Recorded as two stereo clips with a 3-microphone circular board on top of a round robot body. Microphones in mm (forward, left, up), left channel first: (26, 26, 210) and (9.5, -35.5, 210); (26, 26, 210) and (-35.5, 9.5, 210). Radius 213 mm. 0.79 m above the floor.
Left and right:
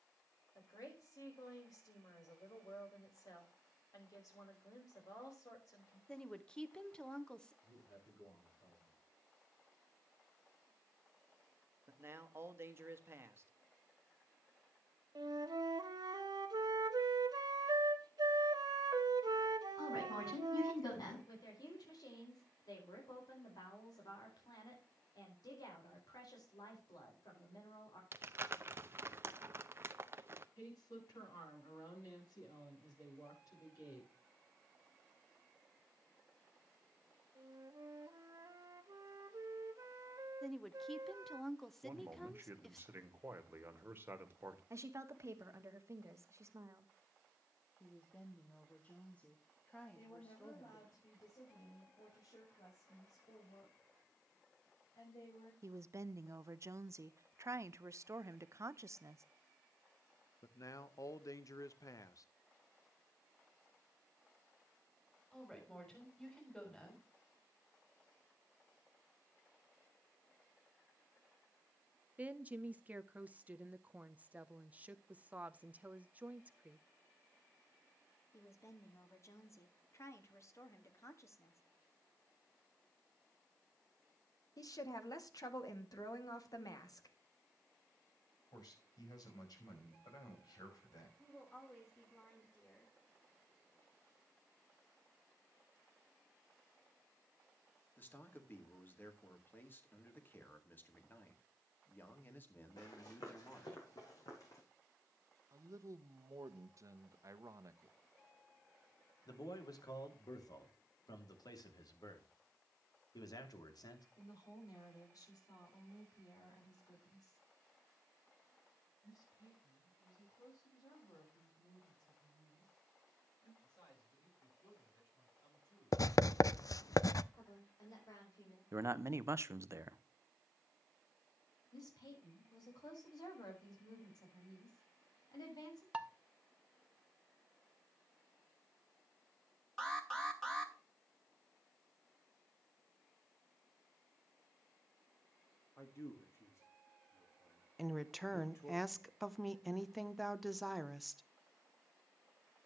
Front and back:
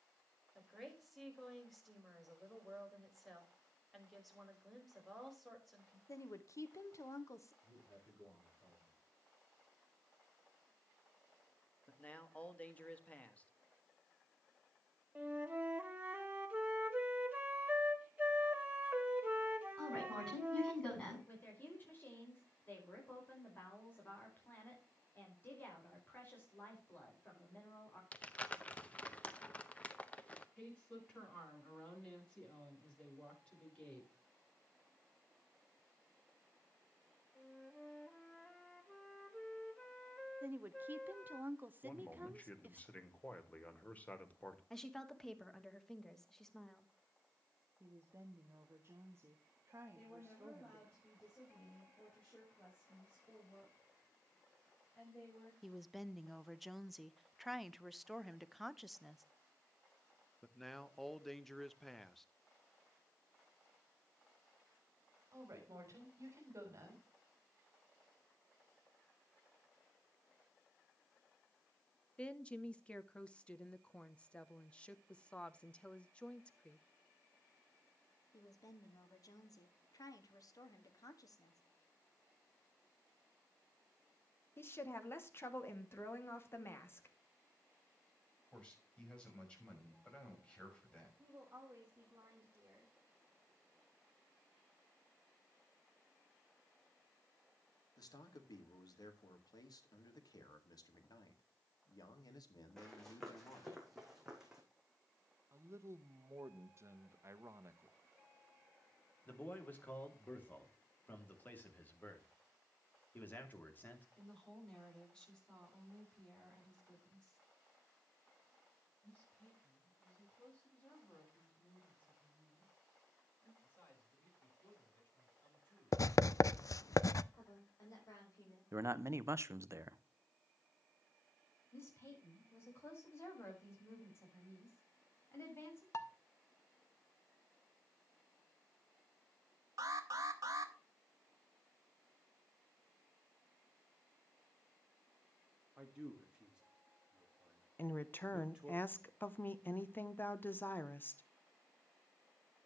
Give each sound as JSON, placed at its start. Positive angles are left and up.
{"t": 0.6, "sound": "a woman speaking", "azimuth_deg": 105, "distance_m": 5.0}
{"t": 6.1, "sound": "a woman speaking", "azimuth_deg": 5, "distance_m": 1.4}
{"t": 7.6, "sound": "a man speaking", "azimuth_deg": 70, "distance_m": 8.0}
{"t": 11.9, "sound": "a man speaking", "azimuth_deg": -55, "distance_m": 1.5}
{"t": 15.2, "sound": "a flute", "azimuth_deg": -95, "distance_m": 1.2}
{"t": 19.8, "sound": "a woman speaking", "azimuth_deg": 95, "distance_m": 8.5}
{"t": 21.3, "sound": "a woman speaking", "azimuth_deg": 75, "distance_m": 5.0}
{"t": 28.1, "sound": "crumpling", "azimuth_deg": -55, "distance_m": 1.0}
{"t": 30.6, "sound": "a woman speaking", "azimuth_deg": 85, "distance_m": 9.0}
{"t": 37.4, "sound": "a flute", "azimuth_deg": -70, "distance_m": 0.9}
{"t": 40.4, "sound": "a woman speaking", "azimuth_deg": 160, "distance_m": 1.1}
{"t": 41.8, "sound": "a man speaking", "azimuth_deg": -50, "distance_m": 1.9}
{"t": 44.7, "sound": "a woman speaking", "azimuth_deg": -70, "distance_m": 1.8}
{"t": 47.8, "sound": "a woman speaking", "azimuth_deg": 145, "distance_m": 1.3}
{"t": 50.0, "sound": "a woman speaking", "azimuth_deg": 90, "distance_m": 5.0}
{"t": 55.6, "sound": "a woman speaking", "azimuth_deg": -80, "distance_m": 0.9}
{"t": 60.4, "sound": "a man speaking", "azimuth_deg": 100, "distance_m": 0.7}
{"t": 65.3, "sound": "a woman speaking", "azimuth_deg": 155, "distance_m": 3.5}
{"t": 72.2, "sound": "a woman speaking", "azimuth_deg": -50, "distance_m": 0.9}
{"t": 78.3, "sound": "a woman speaking", "azimuth_deg": 35, "distance_m": 2.0}
{"t": 84.6, "sound": "a woman speaking", "azimuth_deg": 65, "distance_m": 2.5}
{"t": 88.5, "sound": "a man speaking", "azimuth_deg": 90, "distance_m": 5.5}
{"t": 91.2, "sound": "a woman speaking", "azimuth_deg": 130, "distance_m": 5.0}
{"t": 98.0, "sound": "a man speaking", "azimuth_deg": 15, "distance_m": 2.0}
{"t": 102.8, "sound": "running footsteps", "azimuth_deg": 95, "distance_m": 3.0}
{"t": 105.5, "sound": "a man speaking", "azimuth_deg": -130, "distance_m": 1.1}
{"t": 109.2, "sound": "a man speaking", "azimuth_deg": 75, "distance_m": 2.5}
{"t": 114.2, "sound": "a woman speaking", "azimuth_deg": 90, "distance_m": 7.0}
{"t": 119.0, "sound": "a woman speaking", "azimuth_deg": 80, "distance_m": 6.5}
{"t": 123.6, "sound": "a man speaking", "azimuth_deg": 75, "distance_m": 9.0}
{"t": 125.9, "sound": "writing", "azimuth_deg": 50, "distance_m": 0.5}
{"t": 127.3, "sound": "a woman speaking", "azimuth_deg": 50, "distance_m": 6.0}
{"t": 128.7, "sound": "a man speaking", "azimuth_deg": -135, "distance_m": 0.8}
{"t": 131.7, "sound": "a woman speaking", "azimuth_deg": 65, "distance_m": 5.5}
{"t": 135.9, "sound": "dishes clattering", "azimuth_deg": -30, "distance_m": 0.8}
{"t": 139.8, "sound": "an alarm", "azimuth_deg": 155, "distance_m": 1.9}
{"t": 145.8, "sound": "a man speaking", "azimuth_deg": 120, "distance_m": 2.0}
{"t": 147.8, "sound": "a woman speaking", "azimuth_deg": -15, "distance_m": 1.1}